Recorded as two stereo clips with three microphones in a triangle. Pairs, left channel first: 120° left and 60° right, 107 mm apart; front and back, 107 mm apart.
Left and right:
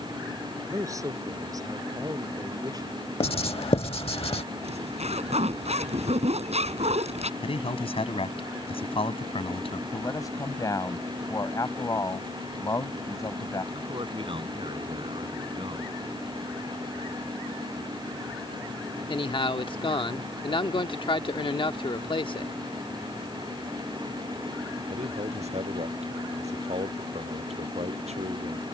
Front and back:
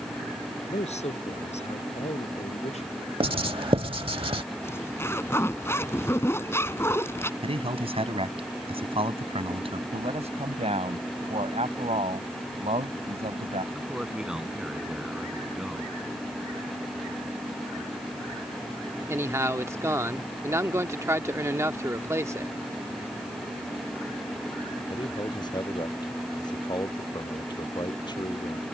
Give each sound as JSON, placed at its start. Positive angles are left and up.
{"t": 0.7, "sound": "a man speaking", "azimuth_deg": 0}
{"t": 3.2, "sound": "writing", "azimuth_deg": 145}
{"t": 4.6, "sound": "a zipper", "azimuth_deg": -65}
{"t": 7.4, "sound": "a man speaking", "azimuth_deg": 150}
{"t": 9.9, "sound": "a man speaking", "azimuth_deg": 175}
{"t": 13.7, "sound": "a man speaking", "azimuth_deg": -95}
{"t": 19.1, "sound": "a man speaking", "azimuth_deg": 125}
{"t": 24.9, "sound": "a man speaking", "azimuth_deg": -50}